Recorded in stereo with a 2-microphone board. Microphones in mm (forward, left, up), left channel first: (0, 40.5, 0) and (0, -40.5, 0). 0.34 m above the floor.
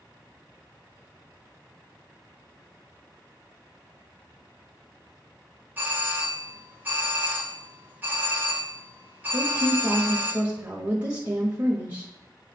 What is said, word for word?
fourteen thousand horsepower. Would this dam furnish?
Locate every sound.
5.8 s a doorbell: 25° right (ahead or behind), 1.5 m
9.3 s a woman speaking: 20° right (ahead or behind), 1.3 m